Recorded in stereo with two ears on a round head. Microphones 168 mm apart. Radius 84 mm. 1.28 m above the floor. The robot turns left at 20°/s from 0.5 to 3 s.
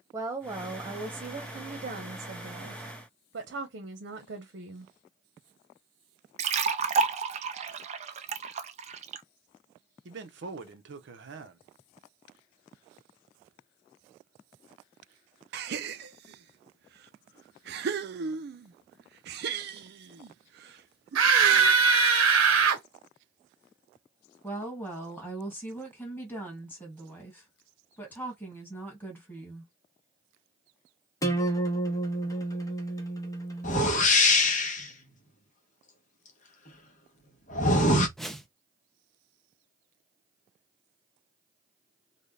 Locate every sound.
0.1 s a woman speaking: 20° right, 1.0 m; by 4.9 s 70° right, 1.0 m
6.4 s a splash: 35° right (ahead or behind), 0.6 m
10.1 s a man speaking: 65° right (ahead or behind), 1.0 m
15.5 s a gasp: 55° right (ahead or behind), 0.6 m
21.1 s a scream: 80° right, 1.0 m
24.4 s a woman speaking: 10° left (ahead or behind), 2.5 m
31.2 s a guitar: 20° left (ahead or behind), 0.8 m
33.6 s a whoosh: 40° left (ahead or behind), 1.1 m
38.2 s a whoosh: centre (ahead or behind), 0.5 m